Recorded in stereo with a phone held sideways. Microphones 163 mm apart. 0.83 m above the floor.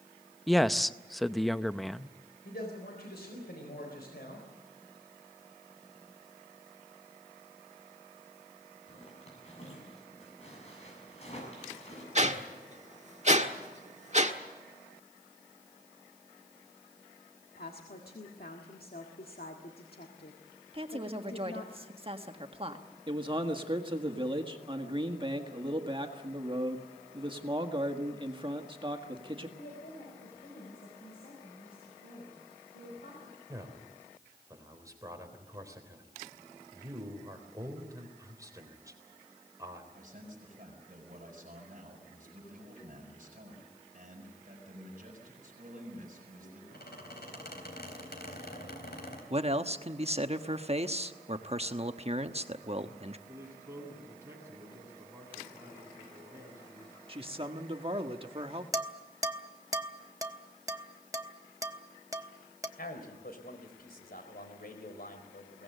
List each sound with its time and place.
0.5 s a man speaking: centre (ahead or behind), 0.5 m
2.5 s a man speaking: 75° left (ahead or behind), 4 m
8.9 s a zipper: 40° left (ahead or behind), 7.5 m
12.2 s a whoosh: 45° right (ahead or behind), 1.4 m
17.6 s a woman speaking: 75° left (ahead or behind), 1.7 m
20.7 s a woman speaking: 35° right (ahead or behind), 1.6 m
23.1 s a man speaking: 30° right (ahead or behind), 1.8 m
29.6 s a woman speaking: 75° left (ahead or behind), 5 m
33.5 s a man speaking: 20° right (ahead or behind), 3.5 m
39.9 s a man speaking: 45° right (ahead or behind), 6 m
46.7 s a squeak: 85° left, 3.5 m
49.3 s a man speaking: 40° right (ahead or behind), 1.0 m
53.3 s a man speaking: 15° right (ahead or behind), 6.5 m
57.1 s a man speaking: 35° right (ahead or behind), 1.3 m
58.7 s dishes clattering: 20° right (ahead or behind), 0.9 m
62.8 s a man speaking: 70° left (ahead or behind), 3 m